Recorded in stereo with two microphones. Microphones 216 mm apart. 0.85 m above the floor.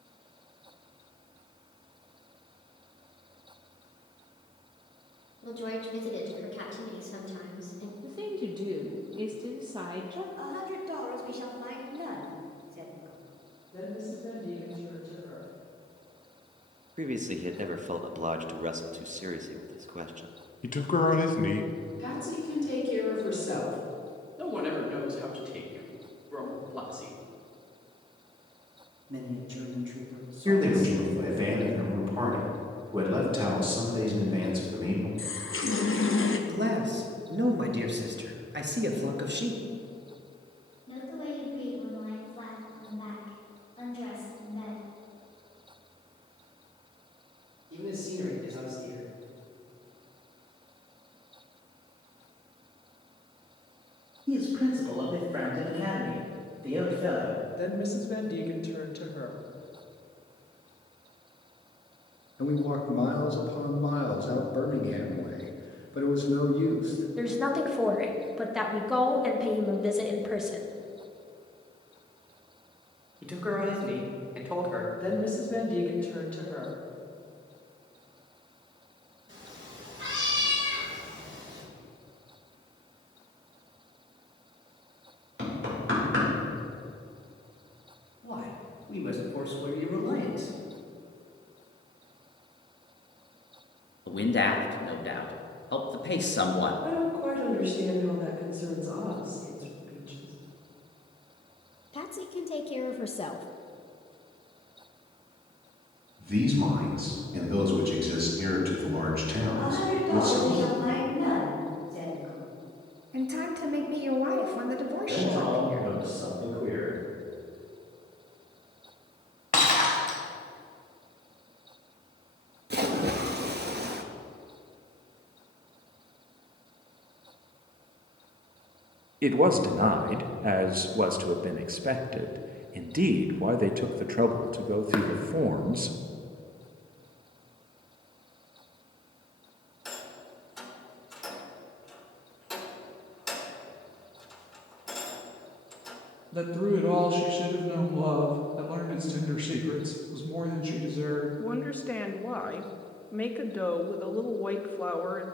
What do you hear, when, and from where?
5.4 s a woman speaking: 55° left (ahead or behind), 2 m; by 7.9 s 60° left (ahead or behind), 1.9 m
8.0 s a woman speaking: 20° right (ahead or behind), 0.6 m
10.4 s a woman speaking: 45° right (ahead or behind), 1.8 m
13.7 s a woman speaking: 20° left (ahead or behind), 2.5 m
17.0 s a man speaking: 35° right (ahead or behind), 0.6 m
20.6 s a man speaking: 40° left (ahead or behind), 0.6 m
22.0 s a woman speaking: 60° left (ahead or behind), 2.5 m
24.4 s a woman speaking: 5° right (ahead or behind), 2 m
29.1 s a man speaking: 65° right (ahead or behind), 1.6 m
30.4 s a man speaking: 25° right (ahead or behind), 1.9 m
35.2 s a running tap: 70° left (ahead or behind), 0.6 m
36.5 s a man speaking: 55° right (ahead or behind), 1.0 m
40.9 s a woman speaking: 25° left (ahead or behind), 3.5 m
47.7 s a man speaking: 75° right (ahead or behind), 2 m
54.3 s a man speaking: 25° right (ahead or behind), 1.3 m
57.6 s a woman speaking: 50° left (ahead or behind), 1.1 m
62.4 s a man speaking: 60° left (ahead or behind), 1.3 m
67.2 s a woman speaking: 5° right (ahead or behind), 0.9 m
73.2 s a man speaking: 5° right (ahead or behind), 1.7 m
75.0 s a woman speaking: 5° left (ahead or behind), 2 m
79.3 s a cat meowing: 60° right (ahead or behind), 2 m
85.4 s knocking: 60° right (ahead or behind), 3 m
88.2 s a man speaking: 55° left (ahead or behind), 2 m
94.1 s a man speaking: 55° left (ahead or behind), 0.8 m
96.8 s a woman speaking: 10° right (ahead or behind), 3 m
101.9 s a woman speaking: 30° left (ahead or behind), 0.5 m
106.2 s a man speaking: 45° right (ahead or behind), 2 m
109.5 s a woman speaking: 80° left, 3 m
113.1 s a woman speaking: 50° right (ahead or behind), 1.1 m
115.1 s a man speaking: 60° right (ahead or behind), 2 m
119.5 s breaking glass: 40° left (ahead or behind), 1.9 m
122.7 s a splash: 50° right (ahead or behind), 0.6 m
129.2 s a man speaking: 40° right (ahead or behind), 0.6 m
134.9 s tapping: 20° left (ahead or behind), 0.8 m
139.8 s a rattle: centre (ahead or behind), 1.2 m
146.3 s a woman speaking: 25° right (ahead or behind), 0.9 m
151.4 s a woman speaking: 10° left (ahead or behind), 0.6 m